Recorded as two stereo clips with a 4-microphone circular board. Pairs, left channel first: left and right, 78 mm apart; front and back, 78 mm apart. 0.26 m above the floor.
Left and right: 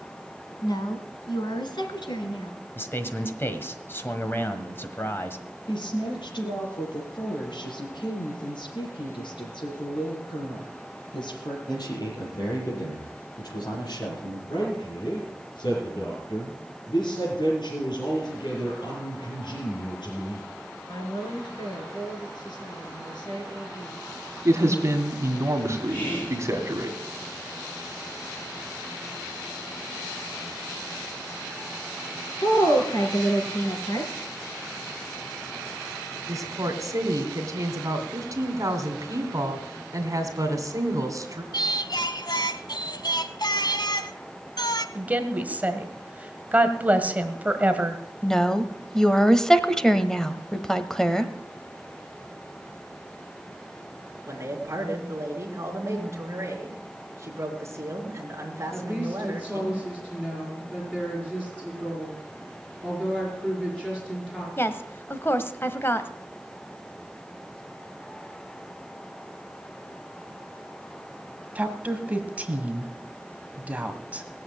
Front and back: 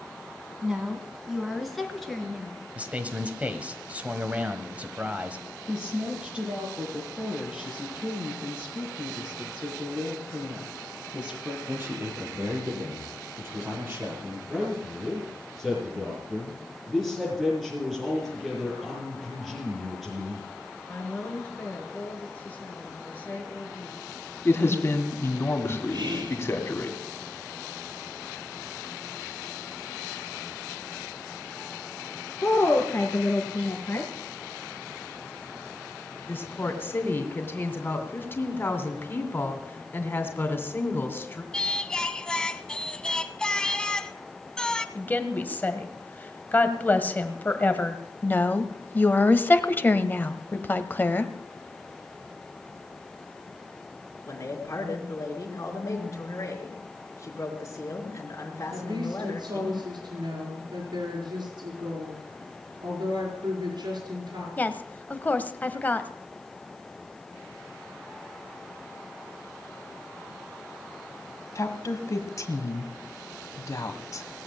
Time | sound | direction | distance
0.6 | a woman speaking | 100° left | 2 m
2.8 | a man speaking | 125° left | 1.5 m
5.7 | a woman speaking | 105° left | 5.5 m
11.7 | a man speaking | 120° left | 7 m
14.5 | a man speaking | 95° left | 4.5 m
20.9 | a woman speaking | 65° left | 5 m
24.4 | a man speaking | 50° right | 2.5 m
25.9 | whispering | 155° left | 8.5 m
32.4 | a woman speaking | 60° left | 5 m
36.3 | a woman speaking | 55° right | 2.5 m
41.5 | singing | 80° left | 0.9 m
45.0 | a woman speaking | 40° right | 1.5 m
48.2 | a woman speaking | 15° left | 1.0 m
54.3 | a man speaking | 45° right | 2.5 m
58.7 | a woman speaking | 165° left | 5 m
64.6 | a woman speaking | 55° left | 1.2 m
71.5 | a woman speaking | 25° right | 1.5 m